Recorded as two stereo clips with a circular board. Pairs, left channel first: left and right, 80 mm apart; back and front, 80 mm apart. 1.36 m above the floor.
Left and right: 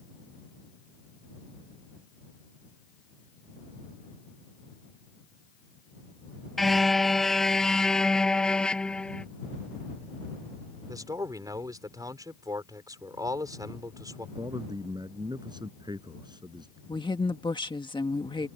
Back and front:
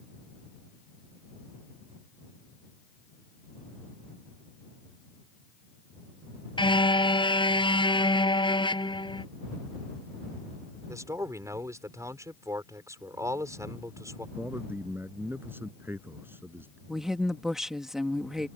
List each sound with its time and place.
6.6 s a car horn: straight behind; by 9.2 s 165° left
10.9 s a man speaking: 50° right
14.3 s a man speaking: 65° right
16.9 s a woman speaking: 85° left